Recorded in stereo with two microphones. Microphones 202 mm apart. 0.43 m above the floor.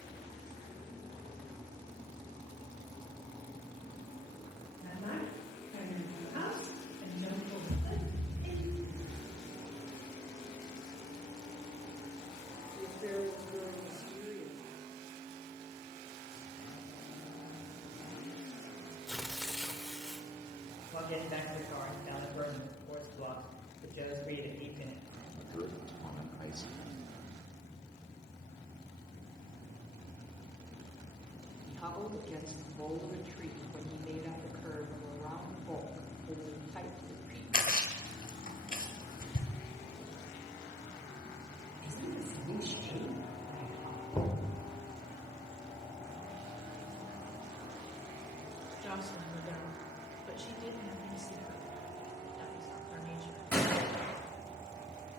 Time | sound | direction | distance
4.8 | a woman speaking | 55° left (ahead or behind) | 2.5 m
7.7 | a thud | 60° right (ahead or behind) | 1.7 m
12.8 | a woman speaking | centre (ahead or behind) | 1.1 m
19.1 | tearing paper | centre (ahead or behind) | 0.6 m
20.9 | a man speaking | 50° left (ahead or behind) | 1.6 m
25.4 | a man speaking | 20° left (ahead or behind) | 0.8 m
31.7 | a woman speaking | 5° left (ahead or behind) | 1.3 m
37.5 | a splash | 50° left (ahead or behind) | 0.7 m
41.8 | a woman speaking | 60° right (ahead or behind) | 2 m
44.1 | knocking | 20° left (ahead or behind) | 1.3 m
48.8 | a woman speaking | 5° left (ahead or behind) | 1.7 m
53.5 | a gunshot | 10° left (ahead or behind) | 2.5 m